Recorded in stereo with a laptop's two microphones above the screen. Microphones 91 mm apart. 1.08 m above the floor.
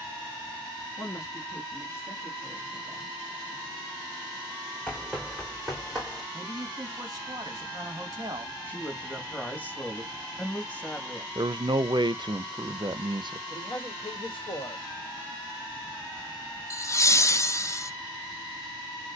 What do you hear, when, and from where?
1.0 s a woman speaking: 40° left (ahead or behind), 1.0 m; by 3.2 s 20° left (ahead or behind), 2.5 m
4.9 s running footsteps: 10° left (ahead or behind), 3 m; by 6.2 s 10° right (ahead or behind), 2.5 m
6.3 s a man speaking: 40° right (ahead or behind), 1.0 m
8.7 s a man speaking: 15° left (ahead or behind), 1.9 m
11.3 s a man speaking: 55° right (ahead or behind), 0.6 m
13.5 s a man speaking: 80° left, 1.7 m
16.7 s laughter: 35° left (ahead or behind), 0.6 m